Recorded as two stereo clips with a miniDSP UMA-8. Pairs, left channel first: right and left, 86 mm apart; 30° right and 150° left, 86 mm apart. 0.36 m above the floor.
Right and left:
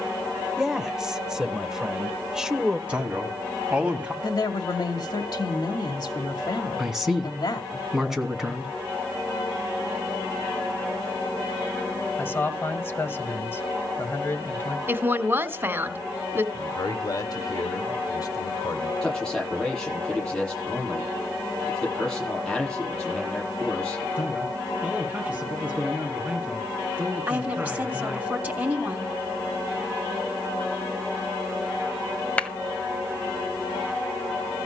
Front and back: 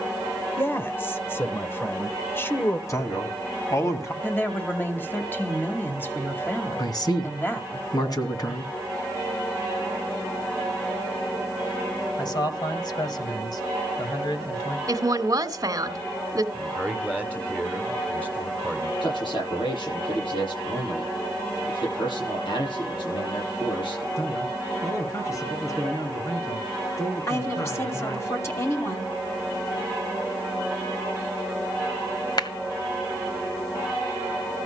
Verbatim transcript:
Yes, said my friend. Sure. Tango. All in time. And there would remain thirteen millions for your family. I see. And that marks your return. I saw fine specimens. one hundred twenty. If one was found, the... Very glad to hear Mister McCartney. Such a separation could exist only if the personal attitudes ran their course. Tango. All unconscious of what was going on behind them. I have never said so before to anyone.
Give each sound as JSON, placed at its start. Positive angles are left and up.
{"t": 0.6, "sound": "a man speaking", "azimuth_deg": 10, "distance_m": 1.0}
{"t": 2.9, "sound": "a man speaking", "azimuth_deg": 15, "distance_m": 2.5}
{"t": 4.2, "sound": "a woman speaking", "azimuth_deg": -90, "distance_m": 2.0}
{"t": 6.8, "sound": "a man speaking", "azimuth_deg": 5, "distance_m": 3.0}
{"t": 12.2, "sound": "a man speaking", "azimuth_deg": -35, "distance_m": 2.0}
{"t": 14.9, "sound": "a woman speaking", "azimuth_deg": 140, "distance_m": 1.8}
{"t": 16.5, "sound": "a man speaking", "azimuth_deg": -100, "distance_m": 2.0}
{"t": 19.0, "sound": "a man speaking", "azimuth_deg": -10, "distance_m": 10.0}
{"t": 24.2, "sound": "a man speaking", "azimuth_deg": 15, "distance_m": 5.5}
{"t": 27.3, "sound": "a woman speaking", "azimuth_deg": 20, "distance_m": 2.5}
{"t": 32.4, "sound": "a clap", "azimuth_deg": -20, "distance_m": 1.5}